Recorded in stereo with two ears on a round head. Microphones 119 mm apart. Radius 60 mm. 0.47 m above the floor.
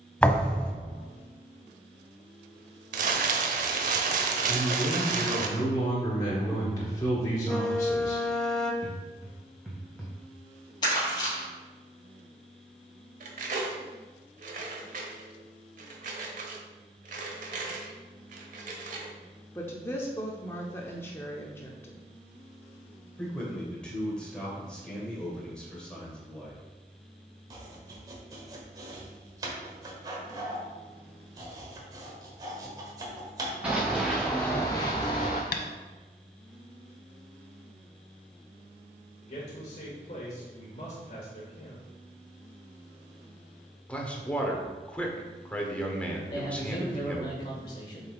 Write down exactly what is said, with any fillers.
And what if there are no longer men willing to fill these offices? But to this both Martha and Cherry objected. Frequently, the two would stop and scan the openings for signs of life. To get to a safe place, we must pass their camp. Glass of water, quick, cried the young man. They who had was a very handed to him. thorough night conversation.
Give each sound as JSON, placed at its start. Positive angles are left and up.
{"t": 0.2, "sound": "a thud", "side_deg": 10, "distance_m": 0.8}
{"t": 2.9, "sound": "crumpling", "side_deg": -70, "distance_m": 0.9}
{"t": 4.5, "sound": "a man speaking", "side_deg": 30, "distance_m": 1.3}
{"t": 7.4, "sound": "a flute", "side_deg": 5, "distance_m": 0.6}
{"t": 8.8, "sound": "footsteps", "side_deg": -20, "distance_m": 2.0}
{"t": 10.8, "sound": "crumpling", "side_deg": 35, "distance_m": 3.5}
{"t": 13.2, "sound": "cutlery clinking", "side_deg": -70, "distance_m": 1.2}
{"t": 19.6, "sound": "a woman speaking", "side_deg": 20, "distance_m": 0.8}
{"t": 23.2, "sound": "a man speaking", "side_deg": 5, "distance_m": 2.5}
{"t": 27.5, "sound": "chopping", "side_deg": -30, "distance_m": 1.5}
{"t": 33.6, "sound": "running footsteps", "side_deg": -10, "distance_m": 2.0}
{"t": 35.5, "sound": "tapping", "side_deg": 80, "distance_m": 0.8}
{"t": 39.2, "sound": "a man speaking", "side_deg": 55, "distance_m": 1.6}
{"t": 43.9, "sound": "a man speaking", "side_deg": 10, "distance_m": 1.2}
{"t": 46.3, "sound": "a man speaking", "side_deg": 35, "distance_m": 1.8}